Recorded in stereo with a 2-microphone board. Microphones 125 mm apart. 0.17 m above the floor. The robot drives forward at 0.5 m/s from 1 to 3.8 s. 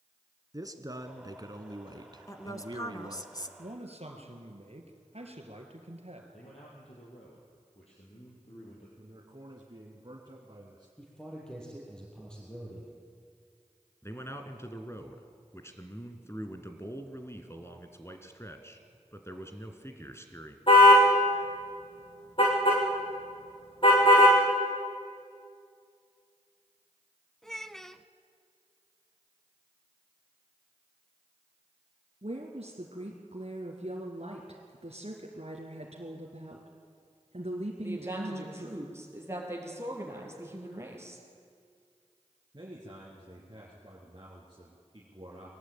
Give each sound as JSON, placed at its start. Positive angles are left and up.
{"t": 0.5, "sound": "a man speaking", "side_deg": -30, "distance_m": 1.7}
{"t": 2.3, "sound": "a woman speaking", "side_deg": 25, "distance_m": 1.4}
{"t": 3.6, "sound": "a man speaking", "side_deg": -55, "distance_m": 3.5}
{"t": 6.3, "sound": "a man speaking", "side_deg": 55, "distance_m": 4.5}
{"t": 9.0, "sound": "a man speaking", "side_deg": -40, "distance_m": 2.5}
{"t": 11.0, "sound": "a man speaking", "side_deg": 5, "distance_m": 5.0}
{"t": 14.0, "sound": "a man speaking", "side_deg": 20, "distance_m": 2.0}
{"t": 20.7, "sound": "a car horn", "side_deg": 45, "distance_m": 5.5}
{"t": 27.4, "sound": "a child speaking", "side_deg": 5, "distance_m": 0.8}
{"t": 32.2, "sound": "a woman speaking", "side_deg": -55, "distance_m": 2.5}
{"t": 37.8, "sound": "a woman speaking", "side_deg": -20, "distance_m": 4.5}
{"t": 42.5, "sound": "a man speaking", "side_deg": -35, "distance_m": 3.5}